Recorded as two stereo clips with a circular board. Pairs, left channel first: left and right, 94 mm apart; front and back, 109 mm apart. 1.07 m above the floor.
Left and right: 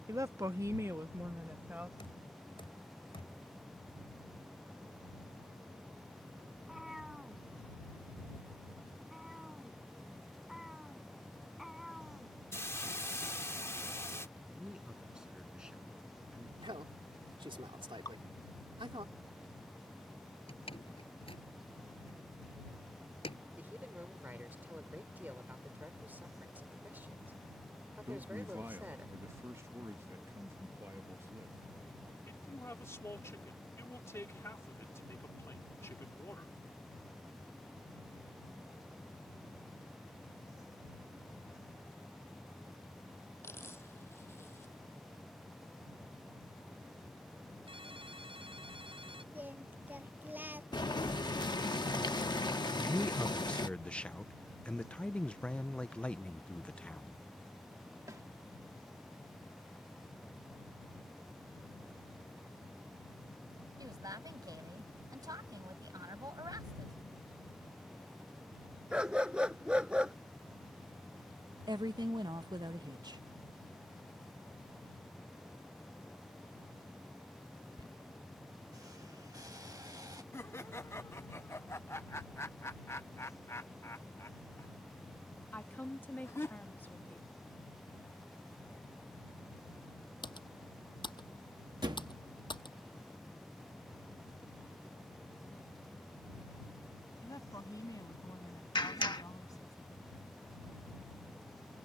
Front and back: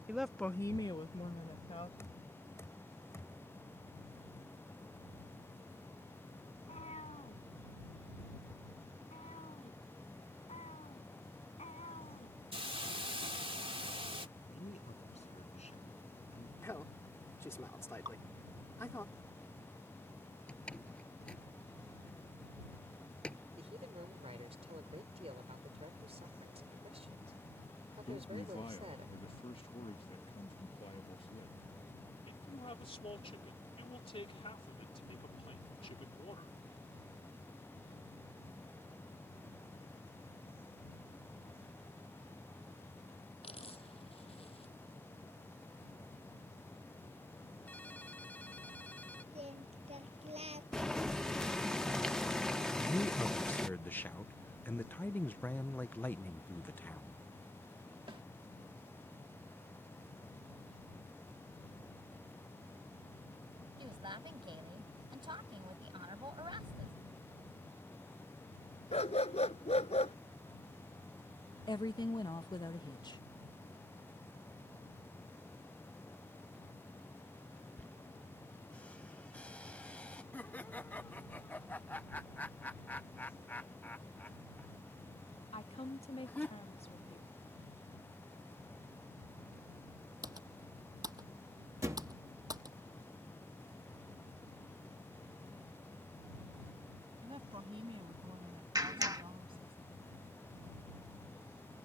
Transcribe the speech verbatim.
He left Bohemia with more than a thousand. Oh, just mouse typing. I thought. The heathen Roman writers tell a great deal about the dreadful sufferings of the Christians. But there's very little said. The first words that come from Pliable's lips. If you have a small chicken, it will take half of it to make a pint of chicken water. Many others heard the shout, and the tidings ran like lightning through the town. He was laughing gaily and talking with the Honorable Erastus. Everything went off without a hitch. I come to make terms with you. I left Bohemia with more than a thousand dollars.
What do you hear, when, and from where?
0.1 s a woman speaking: 110° right; by 1.9 s 15° right
2.0 s knocking: 65° left
6.5 s a cat meowing: 5° right
12.5 s a hiss: 150° left
14.4 s a man speaking: 5° right
16.6 s a man speaking: 65° right
18.1 s dripping: 130° left
20.5 s a door slam: 80° left
23.6 s a man speaking: 160° right
28.1 s a man speaking: 30° right
32.3 s a man speaking: 30° left
43.4 s a dropped coin: 30° left
47.7 s a ringtone: 75° right
49.3 s singing: 160° right
50.7 s boiling: 85° left
52.7 s a man speaking: 35° left
58.1 s a snare drum: 140° right
63.8 s a woman speaking: 135° right
68.9 s a dog barking: 10° right
71.7 s a woman speaking: 50° right
77.8 s a squeak: 70° right
80.3 s laughter: 60° left
85.5 s a woman speaking: 20° left
90.2 s typing on a keyboard: 125° left
91.8 s a thud: 120° right
97.2 s a woman speaking: 140° left
98.8 s a clap: 125° left